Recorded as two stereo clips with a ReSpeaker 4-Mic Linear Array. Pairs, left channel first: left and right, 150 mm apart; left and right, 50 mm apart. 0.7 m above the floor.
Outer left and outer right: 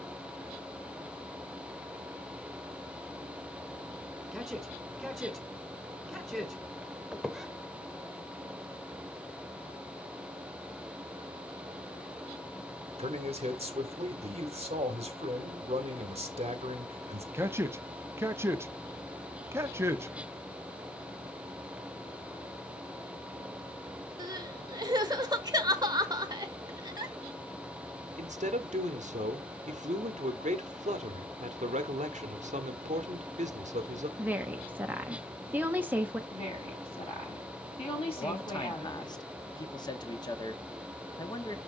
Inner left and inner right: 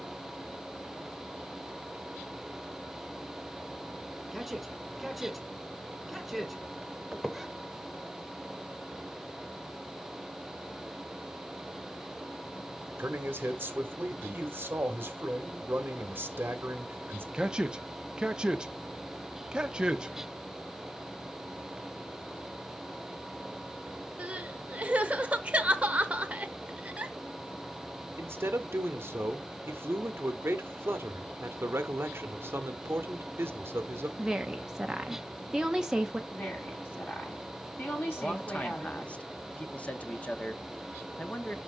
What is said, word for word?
Catch it! Catch it! Catch it! Turning his head swiftly, the youth saw his friend running and staggering. And catch it! Catch it! Catch it! Instead of doing so, he flew into a great flutter at the recollection of some important business of his own. Very, said I. The only safe way. Very, said I. The only safe way out. A long time passed. People said to each other, I wonder if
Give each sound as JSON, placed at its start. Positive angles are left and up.
{"t": 4.3, "sound": "a man speaking", "side_deg": 0, "distance_m": 2.0}
{"t": 7.1, "sound": "a squeak", "side_deg": -5, "distance_m": 0.8}
{"t": 13.0, "sound": "a man speaking", "side_deg": -45, "distance_m": 2.0}
{"t": 17.3, "sound": "a man speaking", "side_deg": -15, "distance_m": 0.8}
{"t": 24.2, "sound": "crying", "side_deg": -25, "distance_m": 1.1}
{"t": 28.2, "sound": "a man speaking", "side_deg": -50, "distance_m": 1.4}
{"t": 34.2, "sound": "a woman speaking", "side_deg": -10, "distance_m": 0.8}
{"t": 36.3, "sound": "a woman speaking", "side_deg": 40, "distance_m": 6.0}
{"t": 38.1, "sound": "a man speaking", "side_deg": 25, "distance_m": 1.0}